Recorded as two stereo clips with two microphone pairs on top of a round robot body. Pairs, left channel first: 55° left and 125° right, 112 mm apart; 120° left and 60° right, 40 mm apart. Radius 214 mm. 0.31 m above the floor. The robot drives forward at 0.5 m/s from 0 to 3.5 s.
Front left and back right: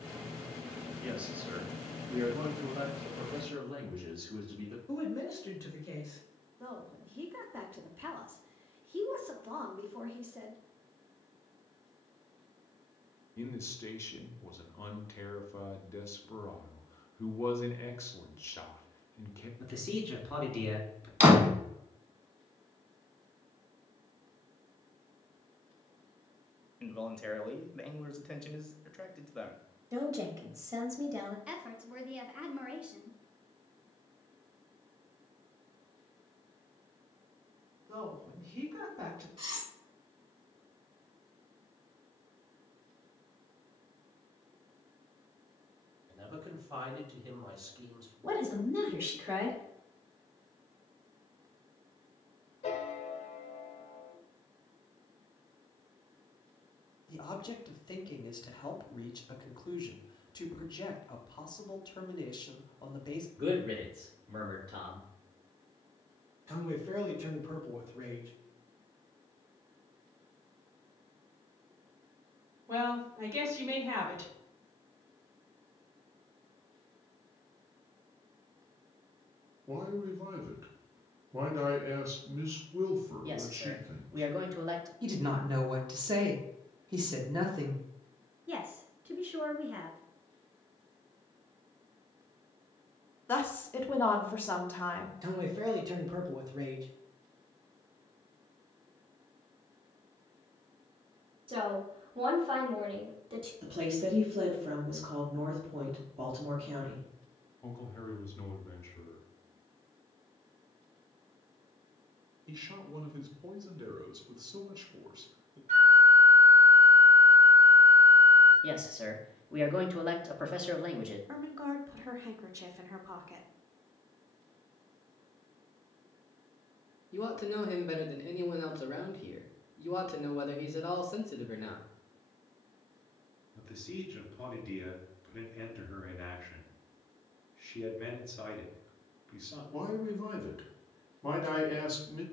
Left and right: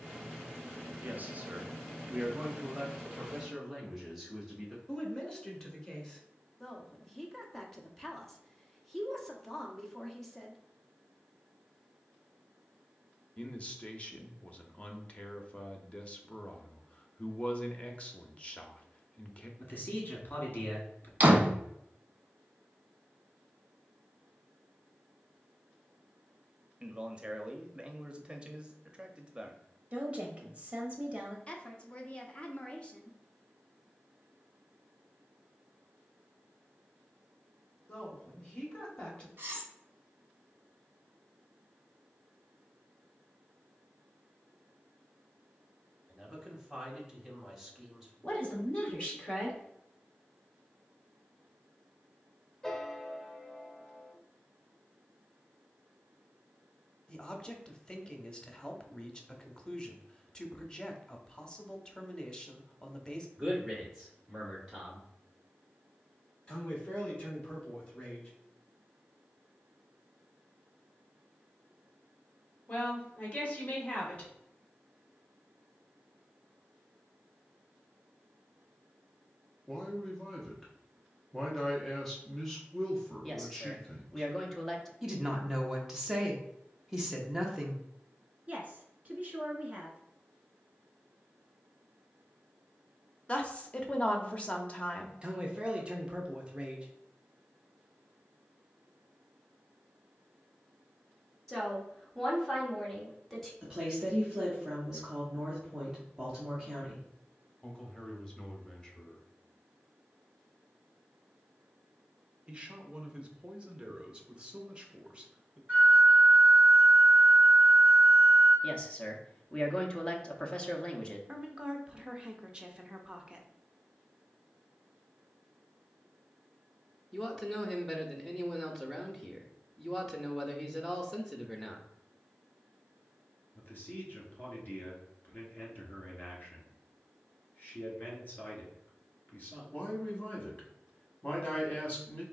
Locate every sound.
1.0 s a man speaking: 45° right, 1.1 m; by 4.8 s 150° right, 1.2 m
4.9 s a woman speaking: 80° left, 1.5 m
6.6 s a woman speaking: 170° right, 1.2 m
13.4 s a man speaking: 95° left, 0.9 m
19.6 s a man speaking: 135° left, 1.6 m
21.2 s a door slam: 65° right, 1.2 m
26.8 s a man speaking: 20° right, 0.9 m
29.9 s a woman speaking: 90° right, 1.4 m
31.5 s a woman speaking: 160° left, 1.0 m
37.9 s a woman speaking: straight behind, 1.9 m
39.4 s cutlery clinking: 85° right, 1.4 m
46.1 s a man speaking: 140° right, 1.5 m
48.2 s a woman speaking: 175° left, 1.9 m
52.6 s a piano: 40° left, 0.6 m
57.1 s a man speaking: 65° left, 1.0 m
63.4 s a man speaking: 155° right, 2.0 m
66.5 s a man speaking: 170° left, 1.8 m
72.7 s a woman speaking: 170° left, 1.8 m
79.7 s a man speaking: 165° right, 1.0 m
83.2 s a man speaking: 165° right, 1.1 m
85.0 s a woman speaking: 140° right, 1.2 m
88.5 s a woman speaking: 65° right, 1.5 m
93.3 s a woman speaking: 110° left, 1.0 m
95.2 s a man speaking: 110° right, 1.0 m
101.5 s a woman speaking: 160° right, 1.8 m
103.6 s a woman speaking: 140° right, 1.4 m
107.6 s a man speaking: 85° left, 1.3 m
112.5 s a man speaking: 110° right, 1.1 m
115.7 s a flute: 115° right, 1.1 m
118.6 s a man speaking: 155° left, 0.9 m
121.3 s a woman speaking: 100° right, 0.9 m
127.1 s a man speaking: 40° left, 0.9 m
133.6 s a man speaking: 140° left, 2.0 m
139.7 s a man speaking: 130° left, 1.6 m